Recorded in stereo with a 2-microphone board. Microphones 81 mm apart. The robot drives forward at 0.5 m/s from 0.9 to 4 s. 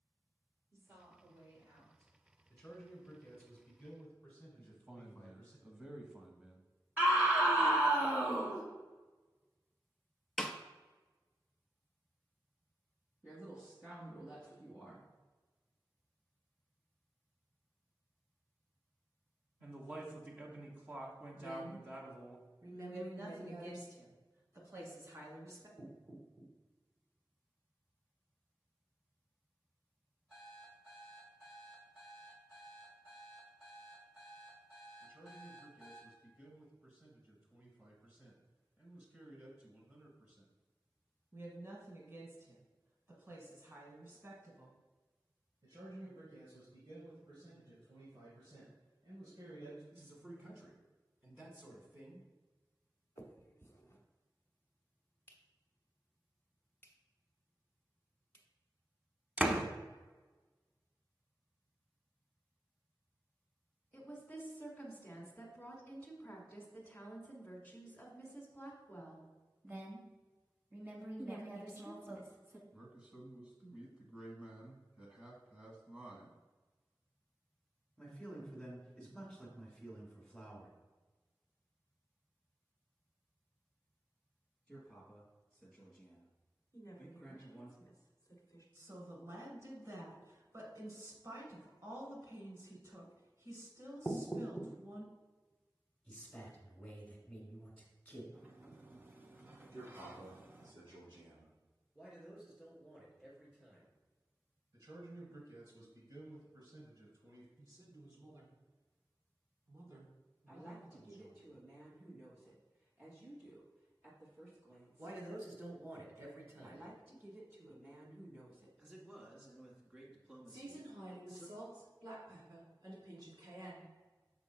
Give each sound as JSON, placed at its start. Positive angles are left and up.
{"t": 0.7, "sound": "a woman speaking", "side_deg": -35, "distance_m": 3.0}
{"t": 2.5, "sound": "a man speaking", "side_deg": 15, "distance_m": 1.9}
{"t": 4.6, "sound": "a man speaking", "side_deg": -10, "distance_m": 1.1}
{"t": 7.0, "sound": "a scream", "side_deg": -20, "distance_m": 2.0}
{"t": 10.4, "sound": "a snare drum", "side_deg": 5, "distance_m": 0.7}
{"t": 13.2, "sound": "a woman speaking", "side_deg": -15, "distance_m": 1.6}
{"t": 19.6, "sound": "a man speaking", "side_deg": -20, "distance_m": 1.1}
{"t": 21.4, "sound": "a woman speaking", "side_deg": -50, "distance_m": 2.0}
{"t": 22.9, "sound": "a woman speaking", "side_deg": -35, "distance_m": 1.7}
{"t": 25.8, "sound": "knocking", "side_deg": -25, "distance_m": 1.2}
{"t": 30.3, "sound": "an alarm clock", "side_deg": -5, "distance_m": 2.5}
{"t": 35.0, "sound": "a man speaking", "side_deg": -25, "distance_m": 1.4}
{"t": 41.3, "sound": "a woman speaking", "side_deg": -30, "distance_m": 1.4}
{"t": 45.6, "sound": "a man speaking", "side_deg": -60, "distance_m": 2.5}
{"t": 49.9, "sound": "a man speaking", "side_deg": -20, "distance_m": 1.4}
{"t": 53.2, "sound": "a finger snap", "side_deg": 30, "distance_m": 1.0}
{"t": 59.4, "sound": "a door slam", "side_deg": -20, "distance_m": 0.8}
{"t": 63.9, "sound": "a woman speaking", "side_deg": 20, "distance_m": 1.3}
{"t": 69.6, "sound": "a woman speaking", "side_deg": -25, "distance_m": 1.1}
{"t": 71.2, "sound": "a woman speaking", "side_deg": -25, "distance_m": 1.4}
{"t": 72.7, "sound": "a man speaking", "side_deg": -15, "distance_m": 1.5}
{"t": 78.0, "sound": "a man speaking", "side_deg": 10, "distance_m": 1.7}
{"t": 84.7, "sound": "a man speaking", "side_deg": 5, "distance_m": 2.5}
{"t": 86.7, "sound": "a woman speaking", "side_deg": 25, "distance_m": 1.2}
{"t": 88.8, "sound": "a woman speaking", "side_deg": -35, "distance_m": 1.7}
{"t": 94.0, "sound": "knocking", "side_deg": 5, "distance_m": 0.7}
{"t": 96.1, "sound": "a man speaking", "side_deg": 15, "distance_m": 1.6}
{"t": 98.3, "sound": "a sliding door", "side_deg": -25, "distance_m": 0.6}
{"t": 99.7, "sound": "a man speaking", "side_deg": -65, "distance_m": 3.0}
{"t": 102.0, "sound": "a man speaking", "side_deg": -10, "distance_m": 2.0}
{"t": 104.7, "sound": "a man speaking", "side_deg": -45, "distance_m": 2.5}
{"t": 107.6, "sound": "a man speaking", "side_deg": -40, "distance_m": 1.8}
{"t": 110.5, "sound": "a woman speaking", "side_deg": -25, "distance_m": 2.5}
{"t": 115.0, "sound": "a man speaking", "side_deg": -30, "distance_m": 1.4}
{"t": 116.6, "sound": "a woman speaking", "side_deg": -25, "distance_m": 1.4}
{"t": 118.8, "sound": "a man speaking", "side_deg": -10, "distance_m": 1.4}
{"t": 120.5, "sound": "a woman speaking", "side_deg": -50, "distance_m": 2.0}